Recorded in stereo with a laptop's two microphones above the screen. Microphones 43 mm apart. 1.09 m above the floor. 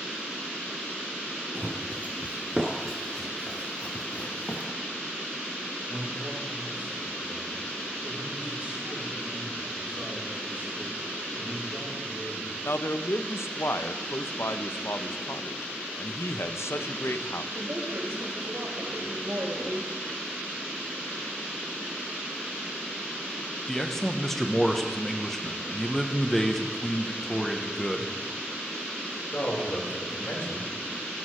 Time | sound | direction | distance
1.6 | running footsteps | 50° right (ahead or behind) | 1.7 m
5.9 | a man speaking | 40° right (ahead or behind) | 4.5 m
12.7 | a man speaking | 85° left | 0.6 m
17.5 | a woman speaking | 70° right (ahead or behind) | 2.5 m
23.7 | a man speaking | 5° left (ahead or behind) | 0.8 m
29.3 | a man speaking | 70° left (ahead or behind) | 4 m